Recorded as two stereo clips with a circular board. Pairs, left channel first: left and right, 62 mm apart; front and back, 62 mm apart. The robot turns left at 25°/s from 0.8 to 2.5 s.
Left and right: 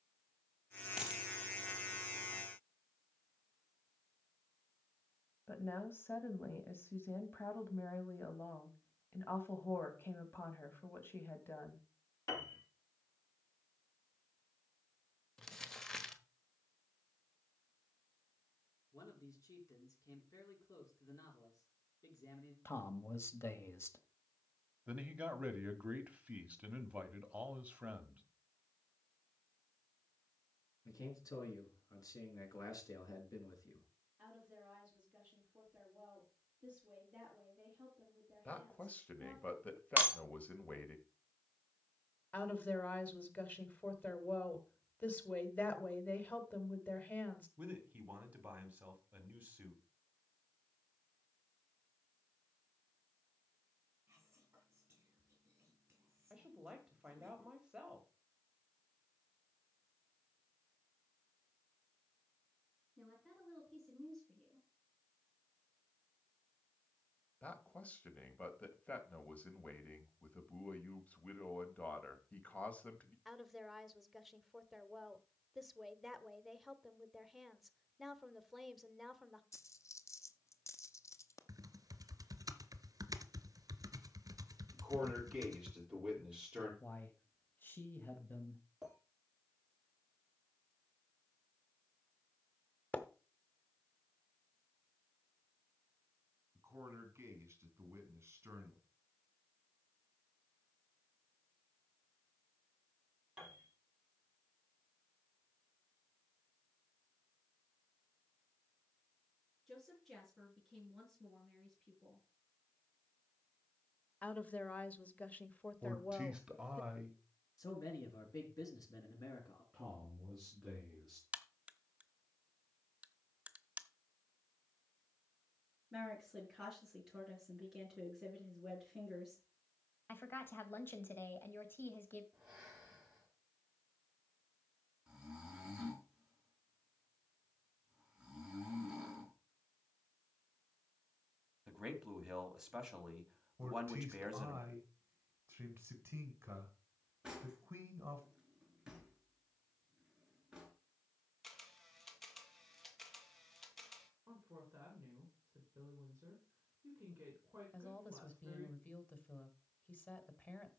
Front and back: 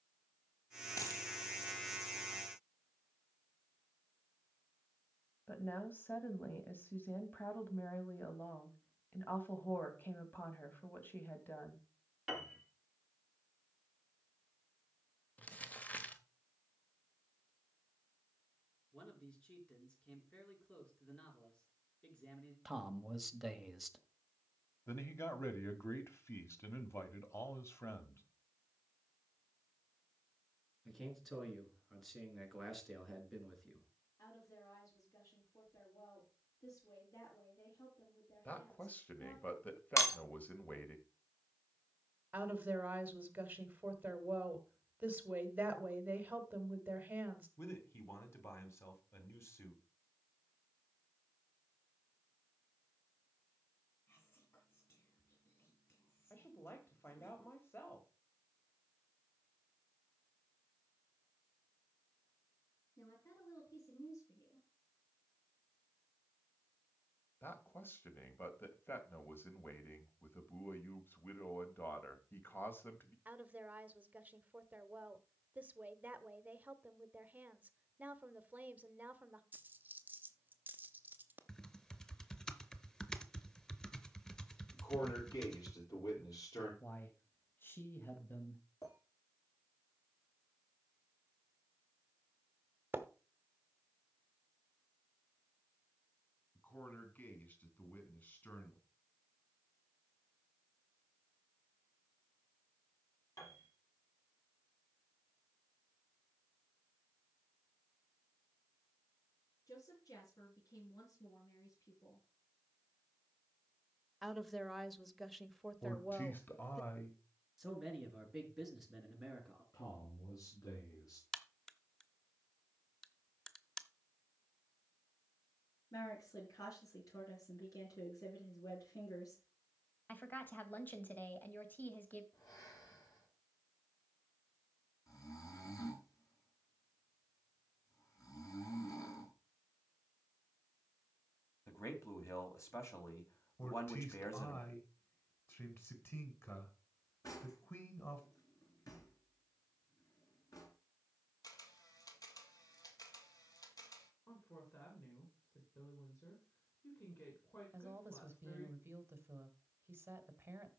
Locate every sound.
1.0 s a dropped coin: 10° right, 2.5 m; by 1.3 s 20° right, 2.5 m
5.5 s a woman speaking: 50° left, 2 m
12.3 s a piano: 95° left, 6 m
15.4 s crumpling: 20° left, 1.1 m
18.9 s a man speaking: 70° left, 4.5 m
22.6 s a man speaking: 90° left, 1.4 m
24.9 s a man speaking: 25° right, 1.7 m
30.9 s a man speaking: 85° left, 4 m
34.2 s a woman speaking: 20° right, 8.5 m
38.5 s a man speaking: 45° left, 1.6 m
40.0 s breaking glass: 30° right, 2.5 m
42.3 s a woman speaking: 135° left, 1.9 m
47.6 s a man speaking: 30° right, 2.5 m
54.1 s whispering: 40° right, 6 m
56.3 s a woman speaking: 20° right, 1.8 m
63.0 s a woman speaking: 5° left, 4.5 m
67.4 s a man speaking: 35° left, 2.0 m
73.2 s a woman speaking: straight behind, 1.0 m
79.5 s a dropped coin: 125° left, 0.9 m
81.5 s typing on a keyboard: 80° right, 0.8 m
84.7 s a man speaking: 20° right, 8.5 m
86.8 s a man speaking: 40° left, 1.4 m
88.8 s a clink: 10° right, 7 m
92.9 s a splash: 145° left, 1.2 m
96.5 s a man speaking: 50° right, 3 m
103.4 s a piano: 15° right, 8.5 m
109.7 s a woman speaking: straight ahead, 5 m
114.2 s a woman speaking: 85° left, 0.9 m
115.8 s a man speaking: 20° right, 1.3 m
117.6 s a man speaking: 95° left, 5 m
119.7 s a man speaking: 10° right, 5.5 m
121.3 s a crack: 60° right, 0.8 m
125.9 s a woman speaking: 10° right, 5.5 m
130.1 s a woman speaking: 50° left, 2 m
132.3 s breathing: 20° right, 7.5 m
135.1 s snoring: 15° right, 3.5 m
141.7 s a man speaking: 10° right, 2.5 m
143.6 s a man speaking: 40° right, 2.5 m
147.2 s cutlery clinking: 15° right, 2.5 m
151.4 s a camera shutter: 5° left, 1.8 m
154.3 s a woman speaking: 35° right, 3.5 m
157.7 s a woman speaking: 145° left, 1.7 m